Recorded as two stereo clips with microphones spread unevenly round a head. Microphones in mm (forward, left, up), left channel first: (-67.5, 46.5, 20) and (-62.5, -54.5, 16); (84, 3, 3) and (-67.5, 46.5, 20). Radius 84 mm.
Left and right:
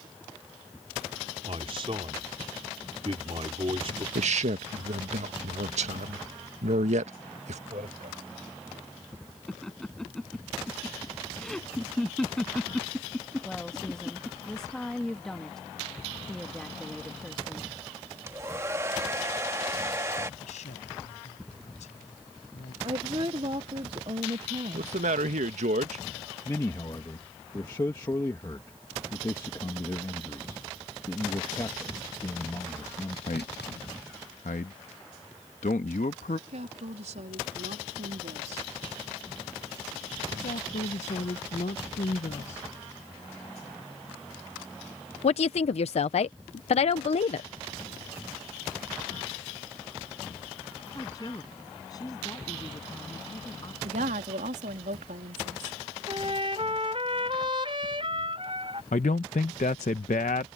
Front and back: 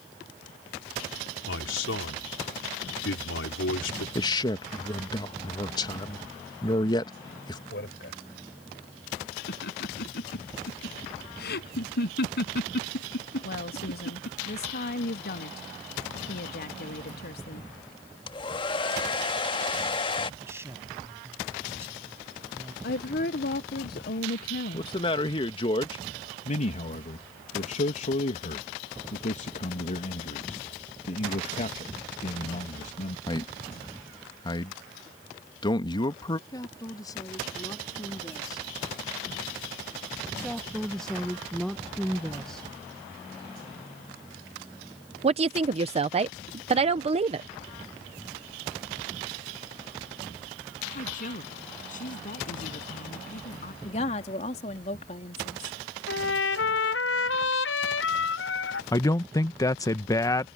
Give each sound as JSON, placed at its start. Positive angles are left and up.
{"t": 1.5, "sound": "a man speaking", "azimuth_deg": -30}
{"t": 4.2, "sound": "a man speaking", "azimuth_deg": -85}
{"t": 7.7, "sound": "a man speaking", "azimuth_deg": -50}
{"t": 9.5, "sound": "laughter", "azimuth_deg": 5}
{"t": 13.4, "sound": "a woman speaking", "azimuth_deg": 5}
{"t": 18.3, "sound": "a hair dryer", "azimuth_deg": -50}
{"t": 20.4, "sound": "a man speaking", "azimuth_deg": 90}
{"t": 22.8, "sound": "a woman speaking", "azimuth_deg": -40}
{"t": 24.7, "sound": "a man speaking", "azimuth_deg": -80}
{"t": 26.4, "sound": "a man speaking", "azimuth_deg": 25}
{"t": 33.3, "sound": "a man speaking", "azimuth_deg": 50}
{"t": 36.5, "sound": "a woman speaking", "azimuth_deg": -85}
{"t": 40.4, "sound": "a woman speaking", "azimuth_deg": 70}
{"t": 45.2, "sound": "a woman speaking", "azimuth_deg": 110}
{"t": 50.9, "sound": "a woman speaking", "azimuth_deg": 25}
{"t": 53.8, "sound": "a woman speaking", "azimuth_deg": -70}
{"t": 56.1, "sound": "a trumpet", "azimuth_deg": -25}
{"t": 58.9, "sound": "a man speaking", "azimuth_deg": 55}